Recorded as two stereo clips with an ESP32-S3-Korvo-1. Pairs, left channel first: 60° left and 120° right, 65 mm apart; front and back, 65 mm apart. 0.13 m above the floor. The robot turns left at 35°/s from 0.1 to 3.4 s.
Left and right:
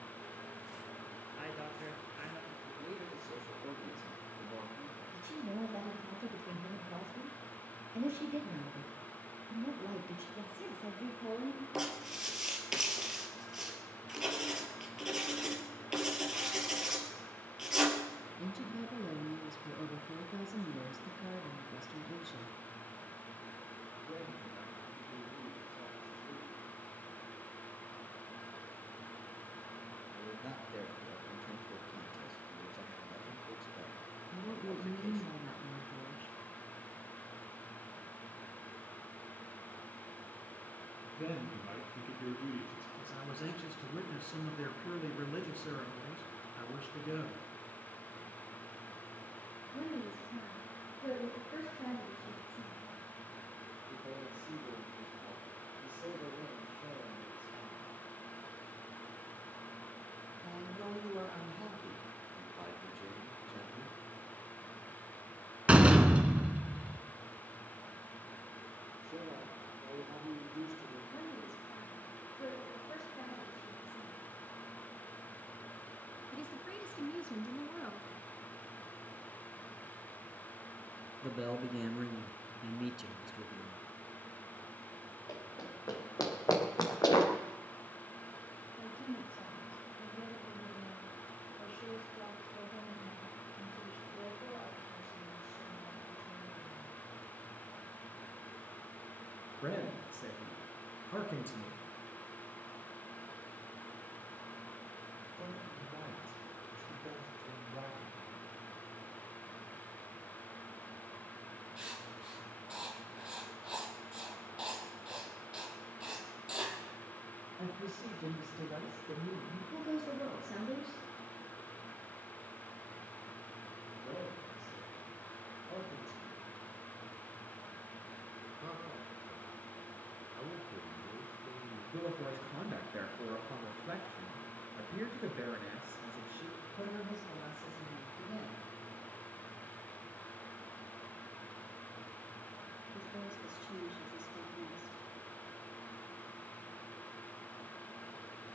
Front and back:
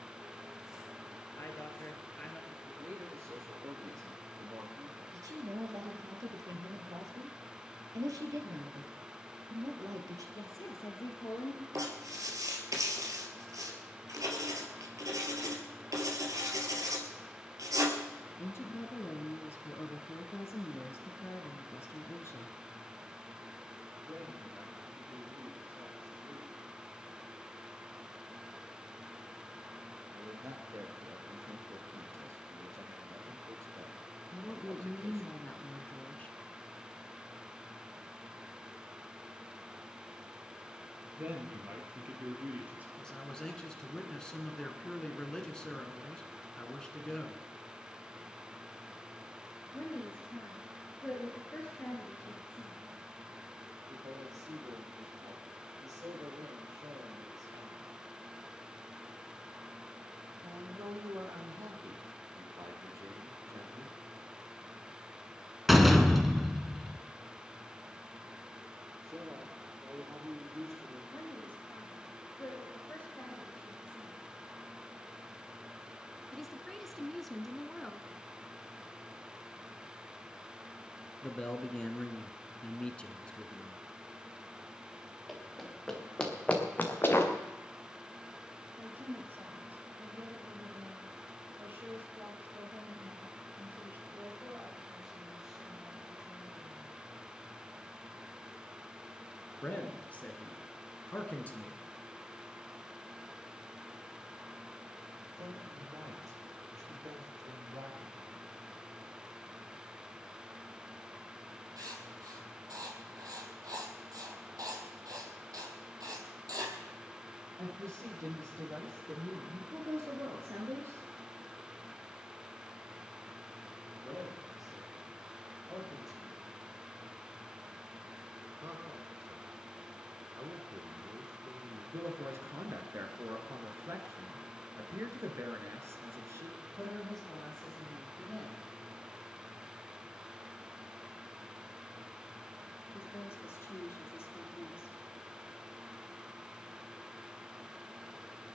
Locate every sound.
1.4 s a man speaking: 35° right, 2 m; by 2.6 s 80° right, 2 m
2.7 s a man speaking: 125° right, 4.5 m; by 5.0 s 150° right, 4.5 m
5.1 s a woman speaking: 165° right, 2.5 m
10.3 s a woman speaking: 5° left, 3 m
11.8 s writing: 160° left, 2.5 m
18.4 s a woman speaking: 25° right, 1.5 m
23.9 s a man speaking: 120° left, 7.5 m
30.1 s a man speaking: 150° left, 2 m
34.3 s a woman speaking: 40° left, 1.2 m
41.0 s a man speaking: 115° left, 3 m
43.0 s a man speaking: 65° left, 1.6 m
49.7 s a woman speaking: 60° left, 2.5 m
53.9 s a man speaking: straight behind, 4 m
60.4 s a man speaking: 150° left, 3 m
65.7 s a door slam: 90° right, 1.2 m
69.0 s a man speaking: 125° right, 4.5 m
71.1 s a woman speaking: 70° left, 5 m
76.3 s a woman speaking: 90° left, 1.1 m
81.2 s a man speaking: 50° right, 1.1 m
85.3 s running footsteps: 90° left, 3.5 m; by 87.3 s 50° left, 2.5 m
88.8 s a woman speaking: 125° left, 2.5 m
94.1 s a woman speaking: 90° left, 8.5 m
99.6 s a man speaking: 45° left, 1.8 m
105.4 s a man speaking: 170° right, 4.5 m
111.8 s writing: 165° left, 3 m
117.6 s a woman speaking: 145° right, 3.5 m
119.7 s a woman speaking: 140° left, 2.5 m
124.0 s a man speaking: 90° left, 7.5 m
128.6 s a man speaking: 170° right, 2 m
131.9 s a man speaking: 160° right, 2 m
136.6 s a woman speaking: 85° left, 4.5 m
142.9 s a woman speaking: 50° right, 2.5 m